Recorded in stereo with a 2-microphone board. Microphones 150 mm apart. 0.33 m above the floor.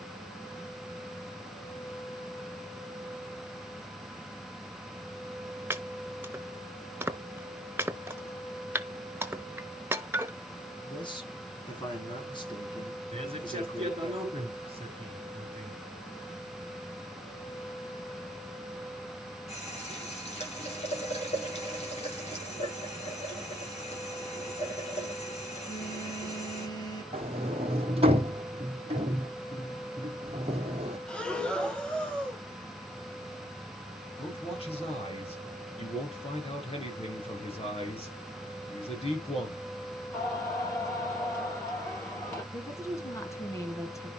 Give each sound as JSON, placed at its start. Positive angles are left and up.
{"t": 5.7, "sound": "chopping", "side_deg": -15, "distance_m": 0.9}
{"t": 10.8, "sound": "a man speaking", "side_deg": 30, "distance_m": 4.0}
{"t": 13.1, "sound": "a man speaking", "side_deg": -40, "distance_m": 4.0}
{"t": 19.5, "sound": "a running tap", "side_deg": 45, "distance_m": 9.5}
{"t": 25.7, "sound": "a phone buzzing", "side_deg": 25, "distance_m": 4.5}
{"t": 27.1, "sound": "a sliding door", "side_deg": -40, "distance_m": 3.0}
{"t": 31.1, "sound": "breathing", "side_deg": 5, "distance_m": 1.8}
{"t": 34.2, "sound": "a man speaking", "side_deg": 40, "distance_m": 5.0}
{"t": 40.1, "sound": "singing", "side_deg": 15, "distance_m": 7.0}
{"t": 42.5, "sound": "a woman speaking", "side_deg": 20, "distance_m": 3.0}